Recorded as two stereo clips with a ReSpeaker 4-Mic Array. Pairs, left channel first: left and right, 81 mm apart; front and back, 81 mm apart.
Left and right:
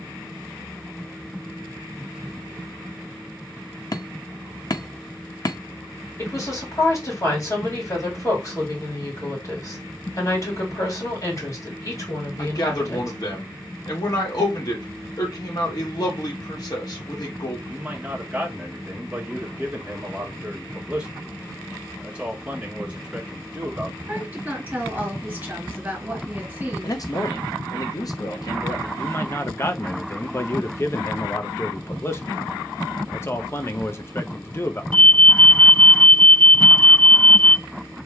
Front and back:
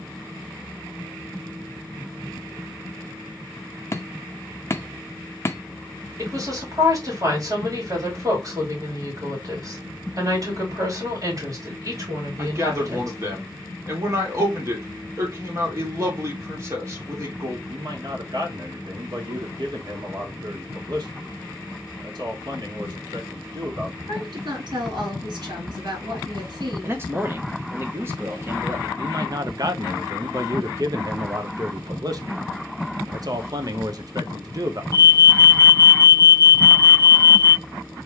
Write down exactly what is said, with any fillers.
It was a surprise to find so many feathered folks living in the eucalyptus, and I took a personal interest in each one of the I inhabitants. gathered one of them, and when I opened it, there came out a lovely princess with a gold. He might not have gotten anything, but you'd have given him a lot of dirty publicity. That's all Fleming was expecting to do about it. Hardy did not tell all of his chums about what he had seen. The next morning, when the goose girl came to us, he might not have gotten anything, but you'd have given him a lot of dirty publicity. That's all Fleming was expecting to do about it.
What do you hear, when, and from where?
3.9 s hammering: 55° left, 0.5 m
6.2 s a woman speaking: 140° left, 2.5 m
12.4 s a man speaking: 130° left, 1.8 m
17.7 s a man speaking: 165° right, 1.6 m
24.1 s a woman speaking: 165° right, 2.5 m
26.8 s a man speaking: 125° left, 1.0 m
29.0 s a man speaking: 145° left, 0.7 m
34.9 s an alarm: 35° left, 1.1 m